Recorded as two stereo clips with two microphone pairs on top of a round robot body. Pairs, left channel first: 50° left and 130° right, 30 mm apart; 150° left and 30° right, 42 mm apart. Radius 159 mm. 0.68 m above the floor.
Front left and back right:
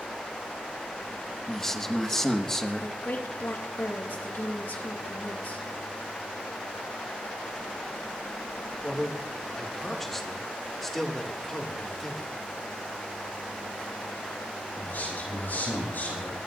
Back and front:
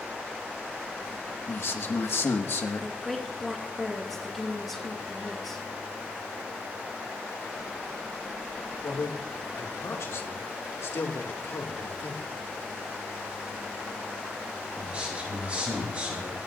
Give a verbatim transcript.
This is my son, sir. The great black birds begin to speak the notes. Although unconsciously, still let it come and think. This is my son, sir.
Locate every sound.
1.5 s a man speaking: 130° left, 1.5 m
2.8 s a woman speaking: 55° left, 2.5 m
8.8 s a man speaking: 135° left, 2.5 m
14.8 s a man speaking: 30° left, 9 m